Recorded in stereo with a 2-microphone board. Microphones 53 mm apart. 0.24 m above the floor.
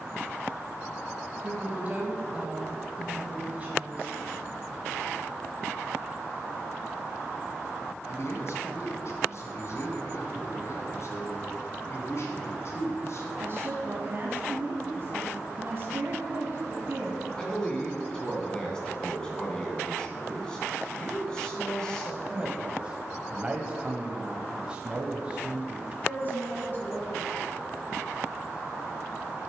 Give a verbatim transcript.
Kebetulan uh, aku hampir cari The expert is in medical labs and traditional truths. I should look that up immediately. My spirit hopes it did. I believe toward the last of those one-year missionaries, you still surprised. The night is coming on, and the snow will soon be. There was no way to look at it.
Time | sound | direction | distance
1.4 | a woman speaking | 25° right (ahead or behind) | 1.4 m
8.1 | a man speaking | 55° left (ahead or behind) | 2 m
13.4 | a woman speaking | 45° right (ahead or behind) | 2.0 m
17.4 | a man speaking | 10° left (ahead or behind) | 2.5 m
22.2 | a man speaking | 20° right (ahead or behind) | 1.0 m
26.0 | a woman speaking | 35° left (ahead or behind) | 2.5 m